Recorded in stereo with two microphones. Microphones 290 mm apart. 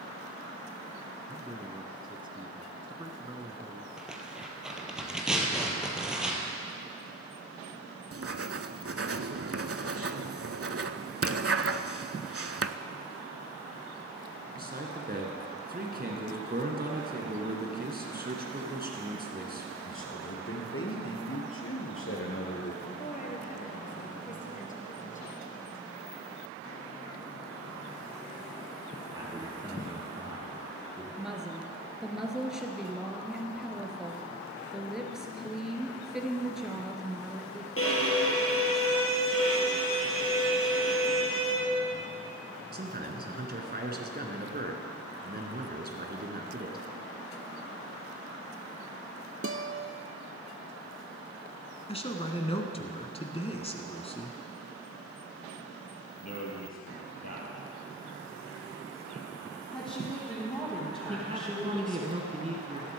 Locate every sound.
1.3 s a man speaking: 15° right (ahead or behind), 1.1 m
4.0 s tearing paper: centre (ahead or behind), 1.9 m
8.1 s writing: 50° right (ahead or behind), 0.6 m
14.6 s a man speaking: 35° right (ahead or behind), 2.0 m
19.9 s a man speaking: 50° left (ahead or behind), 2.5 m
22.9 s a woman speaking: 25° left (ahead or behind), 3 m
29.1 s a man speaking: 10° right (ahead or behind), 3.5 m
31.2 s a woman speaking: centre (ahead or behind), 1.9 m
37.8 s a violin: 50° left (ahead or behind), 2.5 m
42.7 s a man speaking: 35° right (ahead or behind), 1.6 m
49.4 s a guitar: 50° right (ahead or behind), 1.1 m
51.9 s a man speaking: 20° left (ahead or behind), 1.3 m
56.2 s a man speaking: 65° left (ahead or behind), 4.5 m
59.7 s a woman speaking: 15° left (ahead or behind), 4 m
61.1 s a man speaking: 20° right (ahead or behind), 1.5 m